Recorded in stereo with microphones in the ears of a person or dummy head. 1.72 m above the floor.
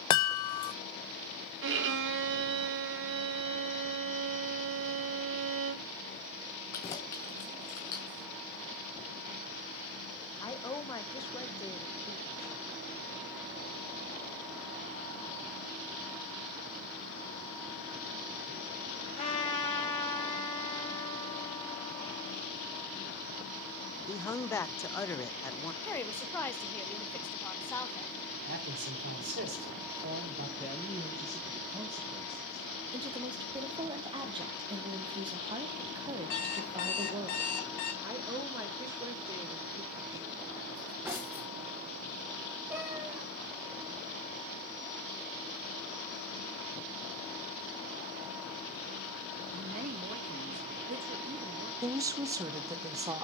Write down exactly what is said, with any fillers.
I owe my just went to He hung back to utter it at once. Harry was surprised to hear we were fixed upon Southend. Atkinson can insist, falling but barely to anticipated consequences. Into the most pitiful and abject, and will infuse a heart of courage to defy the world. I owe my fifth birthday to many more things, which were even more. Those who asserted that they saw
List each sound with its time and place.
0.1 s a chime: 20° left (ahead or behind), 0.5 m
1.6 s a violin: 65° right (ahead or behind), 0.9 m
6.7 s keys jangling: 10° left (ahead or behind), 0.6 m
10.4 s a woman speaking: 15° left (ahead or behind), 1.1 m
19.2 s a trumpet: 35° left (ahead or behind), 6.5 m
24.1 s a man speaking: 15° left (ahead or behind), 0.5 m
25.8 s a woman speaking: 10° left (ahead or behind), 1.2 m
28.4 s a man speaking: 65° right (ahead or behind), 3.5 m
30.6 s a man speaking: 10° right (ahead or behind), 1.4 m
32.9 s a woman speaking: 25° right (ahead or behind), 1.5 m
36.3 s an alarm clock: 55° left (ahead or behind), 2.0 m
38.0 s a woman speaking: 15° right (ahead or behind), 2.5 m
40.8 s cutlery clinking: 5° right (ahead or behind), 0.9 m
42.7 s a cat meowing: 5° right (ahead or behind), 1.9 m
49.5 s a woman speaking: 25° right (ahead or behind), 0.6 m
51.8 s a woman speaking: 20° right (ahead or behind), 0.8 m